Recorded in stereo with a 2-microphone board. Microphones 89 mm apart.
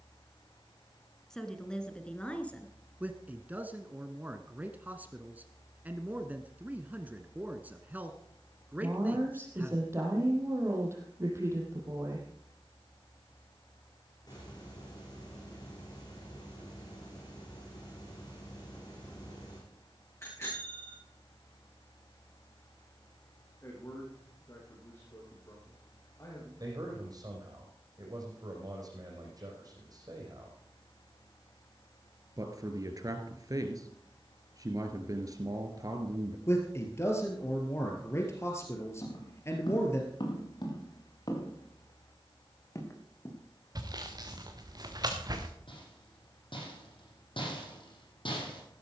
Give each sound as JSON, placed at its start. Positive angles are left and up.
{"t": 1.3, "sound": "a woman speaking", "side_deg": 5, "distance_m": 1.5}
{"t": 3.0, "sound": "a man speaking", "side_deg": -20, "distance_m": 1.1}
{"t": 8.8, "sound": "a woman speaking", "side_deg": -30, "distance_m": 4.0}
{"t": 14.2, "sound": "a hiss", "side_deg": 50, "distance_m": 7.5}
{"t": 20.2, "sound": "a bicycle bell", "side_deg": 30, "distance_m": 8.5}
{"t": 23.6, "sound": "a man speaking", "side_deg": 40, "distance_m": 9.5}
{"t": 26.6, "sound": "a man speaking", "side_deg": -45, "distance_m": 5.5}
{"t": 32.4, "sound": "a man speaking", "side_deg": -45, "distance_m": 2.5}
{"t": 36.5, "sound": "a man speaking", "side_deg": 30, "distance_m": 2.5}
{"t": 39.0, "sound": "footsteps", "side_deg": 60, "distance_m": 5.0}
{"t": 43.8, "sound": "sawing", "side_deg": -50, "distance_m": 2.5}
{"t": 45.7, "sound": "a rattle", "side_deg": 70, "distance_m": 6.0}